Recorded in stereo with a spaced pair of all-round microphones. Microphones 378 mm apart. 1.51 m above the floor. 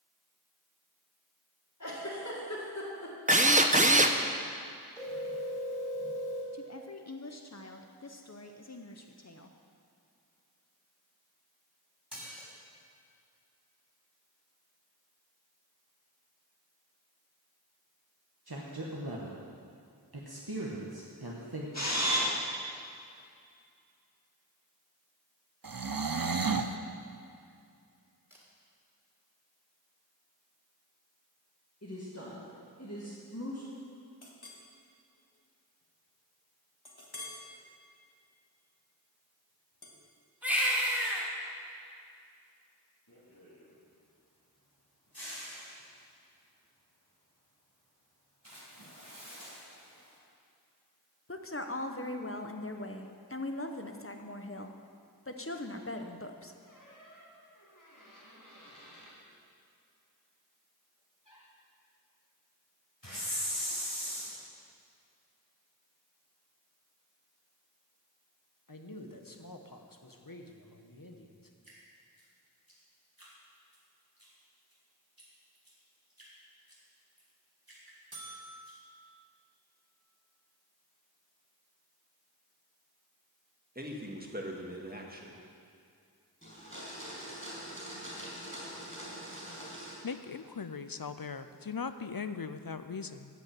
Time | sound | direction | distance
1.8 | a giggle | 45° left (ahead or behind) | 2 m
3.3 | a drill | 20° right (ahead or behind) | 0.6 m
5.0 | a phone ringing | 15° left (ahead or behind) | 3.5 m
6.5 | a woman speaking | 45° left (ahead or behind) | 0.6 m
12.1 | dishes clattering | 5° right (ahead or behind) | 3 m
18.5 | a man speaking | 70° right (ahead or behind) | 1.1 m
21.8 | a camera shutter | 45° left (ahead or behind) | 2 m
25.6 | snoring | 60° right (ahead or behind) | 0.6 m
28.3 | a camera shutter | 5° right (ahead or behind) | 2 m
31.8 | a woman speaking | 40° left (ahead or behind) | 1.8 m
34.2 | a clink | 75° left (ahead or behind) | 1.6 m
40.4 | a baby crying | 5° right (ahead or behind) | 2.0 m
43.1 | a rattle | 70° left (ahead or behind) | 5.5 m
48.4 | a splash | 55° right (ahead or behind) | 3.5 m
51.3 | a woman speaking | 35° left (ahead or behind) | 0.8 m
56.6 | a squeak | 55° left (ahead or behind) | 3 m
63.0 | a hiss | 60° left (ahead or behind) | 3.5 m
68.7 | a man speaking | 60° left (ahead or behind) | 1.0 m
71.6 | dripping | 65° right (ahead or behind) | 3 m
78.1 | a buzzer | 75° right (ahead or behind) | 2.5 m
83.8 | a man speaking | 25° right (ahead or behind) | 1.5 m
86.4 | a blender | 20° left (ahead or behind) | 4.5 m
90.0 | a woman speaking | 65° left (ahead or behind) | 0.5 m